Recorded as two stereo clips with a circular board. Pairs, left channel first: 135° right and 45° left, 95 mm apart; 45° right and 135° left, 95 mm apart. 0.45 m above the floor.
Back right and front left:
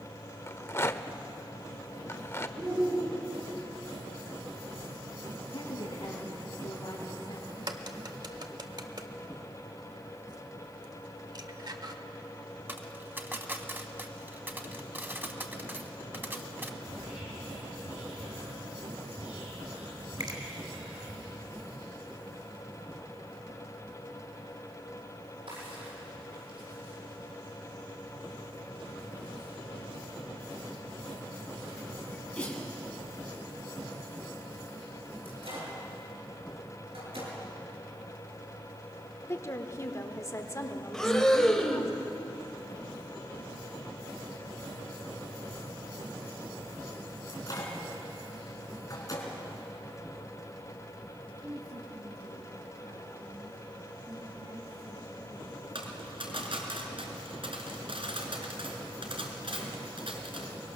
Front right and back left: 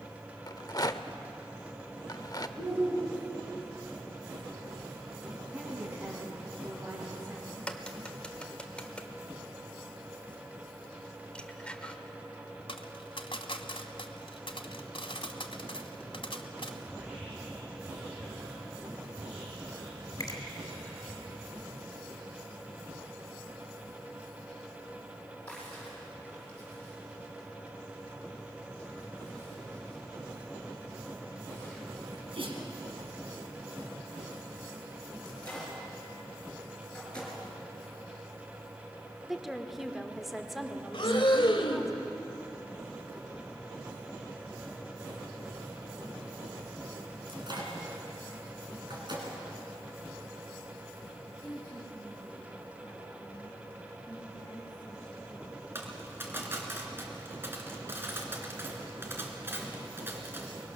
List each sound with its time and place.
0.5 s a rattle: 80° right, 0.6 m
2.6 s a shout: 95° left, 4 m
5.5 s a woman speaking: 170° right, 3.5 m
7.5 s a crack: 30° left, 1.1 m
12.7 s a dropped coin: 25° right, 1.2 m
16.8 s whispering: 60° left, 4.5 m
20.2 s a finger snap: 5° left, 3 m
25.5 s a drawer: 30° left, 7.5 m
32.1 s a sneeze: 145° left, 4 m
35.2 s a microwave: 35° left, 6.5 m
39.3 s a woman speaking: 135° right, 1.2 m
40.9 s breathing: 50° right, 1.5 m
47.3 s a microwave: 175° left, 4 m
51.4 s a woman speaking: 25° left, 4.5 m
55.8 s a dropped coin: 70° left, 2.5 m